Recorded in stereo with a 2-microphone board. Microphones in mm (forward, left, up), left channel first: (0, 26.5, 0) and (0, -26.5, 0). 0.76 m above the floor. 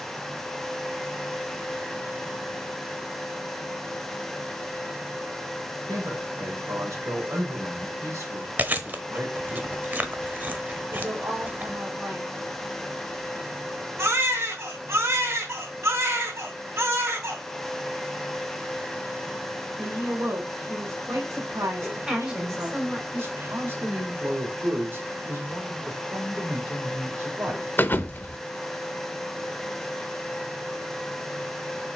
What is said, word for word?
Together, they try to go overland eastward with great difficulty. To go on and our right. When he awoke, he was quite surprised to find himself somewhat asking royal foods was one of the fundamental needs of life.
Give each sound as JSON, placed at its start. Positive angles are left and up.
{"t": 5.9, "sound": "a man speaking", "side_deg": -80, "distance_m": 3.5}
{"t": 8.6, "sound": "chewing", "side_deg": -35, "distance_m": 0.8}
{"t": 10.9, "sound": "a woman speaking", "side_deg": -60, "distance_m": 3.5}
{"t": 14.0, "sound": "a baby crying", "side_deg": -60, "distance_m": 3.5}
{"t": 19.8, "sound": "a woman speaking", "side_deg": -70, "distance_m": 3.5}
{"t": 21.8, "sound": "a woman speaking", "side_deg": -15, "distance_m": 2.5}
{"t": 23.1, "sound": "a man speaking", "side_deg": -50, "distance_m": 2.5}
{"t": 27.8, "sound": "a thud", "side_deg": 40, "distance_m": 0.6}